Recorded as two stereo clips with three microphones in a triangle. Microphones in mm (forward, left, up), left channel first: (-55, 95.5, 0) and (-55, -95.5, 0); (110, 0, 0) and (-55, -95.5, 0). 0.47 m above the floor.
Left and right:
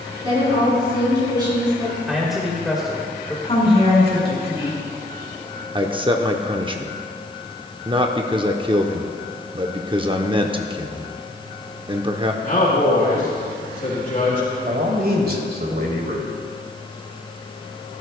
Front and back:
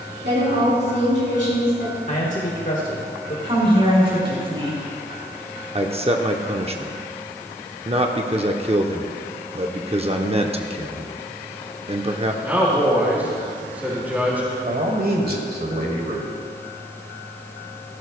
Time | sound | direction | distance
0.2 | a woman speaking | 150° right | 5 m
2.1 | a man speaking | 5° right | 1.5 m
3.5 | a woman speaking | 150° left | 5 m
5.8 | a man speaking | 130° right | 0.8 m
12.4 | a man speaking | 130° left | 3 m
14.7 | a man speaking | 120° right | 1.8 m